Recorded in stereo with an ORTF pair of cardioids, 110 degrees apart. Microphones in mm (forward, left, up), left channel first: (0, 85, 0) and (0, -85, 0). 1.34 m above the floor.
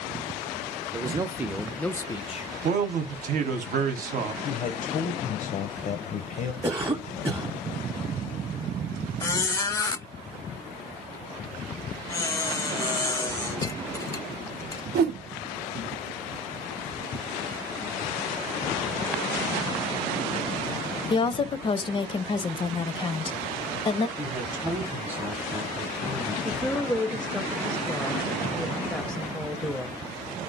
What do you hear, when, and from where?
0.9 s a man speaking: 25° right, 0.8 m; by 2.5 s 50° left, 0.5 m
2.6 s a man speaking: 55° right, 1.0 m
4.4 s a man speaking: 50° left, 0.6 m
6.6 s a cough: 10° right, 0.9 m
9.2 s a squeak: 20° left, 0.6 m
14.9 s a whoosh: 70° right, 0.7 m
21.1 s a woman speaking: 30° left, 0.6 m
24.2 s a man speaking: 10° right, 0.9 m
26.4 s a woman speaking: 5° left, 0.7 m